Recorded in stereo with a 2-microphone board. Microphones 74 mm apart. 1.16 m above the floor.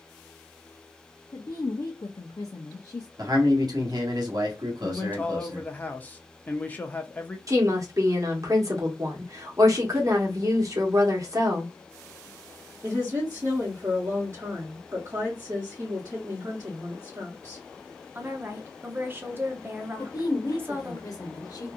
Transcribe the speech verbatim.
But being weak with imprisonment, she's... The harmony between him and his wife grew closer and closer. Went all over the house, and we shall have every... She must be an unprincipled one, or she could not have used your brother so. It has been snowing for a long time, but Clyde says he will take me hunting when it stops. On our right, over a shoulder of bare rock, but being weak with imprisonment, she...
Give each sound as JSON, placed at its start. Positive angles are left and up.
{"t": 1.3, "sound": "a woman speaking", "side_deg": 45, "distance_m": 0.7}
{"t": 3.2, "sound": "a man speaking", "side_deg": -65, "distance_m": 1.3}
{"t": 4.8, "sound": "a man speaking", "side_deg": 25, "distance_m": 0.5}
{"t": 7.5, "sound": "a woman speaking", "side_deg": -45, "distance_m": 1.2}
{"t": 12.8, "sound": "a woman speaking", "side_deg": -45, "distance_m": 1.1}
{"t": 18.1, "sound": "a woman speaking", "side_deg": -30, "distance_m": 0.6}
{"t": 20.0, "sound": "a woman speaking", "side_deg": 55, "distance_m": 1.3}